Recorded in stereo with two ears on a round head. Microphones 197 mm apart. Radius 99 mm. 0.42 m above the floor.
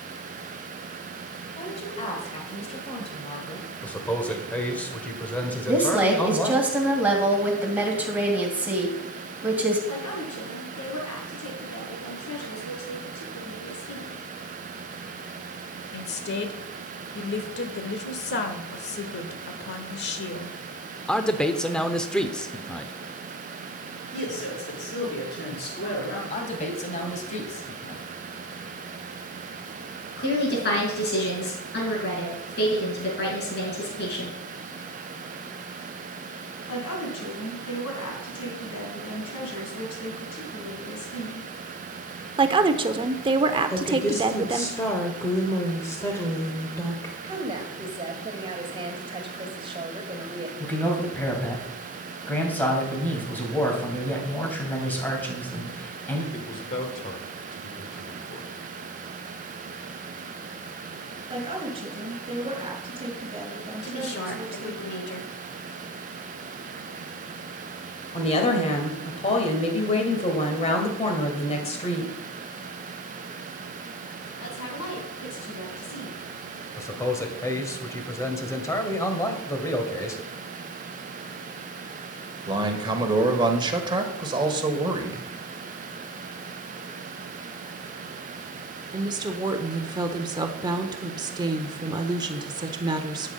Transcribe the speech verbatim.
Why did you ask after Mister Thornton, Margaret? I suppose it pays what you present as this lake is what? Just on a level with the Mediterranean Sea, which is... Like other children, they were apt to take the ferry and treasures which they were taken with the sea. Instead, he lifted the little sound of Sigurd upon his shield. Our debates are now in the streets, he cried. He asserts that Sylvia turned square around. Our debates are now in the streets. Clearly defined decisions, unregretted, faded into the brightness of anticipation. Like other children, they were apt to take to bed and treasures which they particularly esteemed. Like other children, they were apt like to take to bed with them. Star glimmering steadily in the dark. Come now, he said, putting out his hand to touch Chris's shoulder with a wheel. Looking over the parapet, Graham saw that beneath was a wharf under yet more tremendous arches, and, and it was about time. Like other children, they were apt to take to bed with them. To be sharp, to the major. On the other hand, Apollyon may be waiting for one round the corner of the next street. Let's have a light. It's too dark to see. I suppose the case which he presents is entirely unlike the real case. Blind Commodore von Shatrak was also worried. And Mister Wharton had felt himself bound to abstain from allusion to such matters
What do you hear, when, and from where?
1.6 s a woman speaking: 30° left (ahead or behind), 2.5 m
3.8 s a man speaking: 5° left (ahead or behind), 1.7 m
5.7 s a woman speaking: 5° right (ahead or behind), 3 m
9.9 s a woman speaking: 80° left, 5.5 m
15.9 s a woman speaking: 50° left (ahead or behind), 1.3 m
21.1 s a man speaking: 5° left (ahead or behind), 0.8 m
24.1 s a man speaking: 55° left (ahead or behind), 7 m
26.3 s a man speaking: 35° left (ahead or behind), 2 m
30.2 s a woman speaking: 50° left (ahead or behind), 5 m
36.7 s a woman speaking: 75° left (ahead or behind), 4.5 m
42.4 s a woman speaking: 25° right (ahead or behind), 0.8 m
43.7 s a woman speaking: 15° left (ahead or behind), 1.2 m
47.2 s a woman speaking: 25° right (ahead or behind), 1.8 m
50.6 s a man speaking: 10° left (ahead or behind), 3 m
56.3 s a man speaking: 35° left (ahead or behind), 1.7 m
61.3 s a woman speaking: 25° right (ahead or behind), 3 m
63.8 s a woman speaking: 50° left (ahead or behind), 2 m
68.1 s a woman speaking: 30° left (ahead or behind), 2 m
74.4 s a woman speaking: 70° left (ahead or behind), 4 m
76.8 s a man speaking: 15° left (ahead or behind), 1.6 m
82.5 s a man speaking: 20° right (ahead or behind), 1.5 m
88.9 s a woman speaking: 20° right (ahead or behind), 1.0 m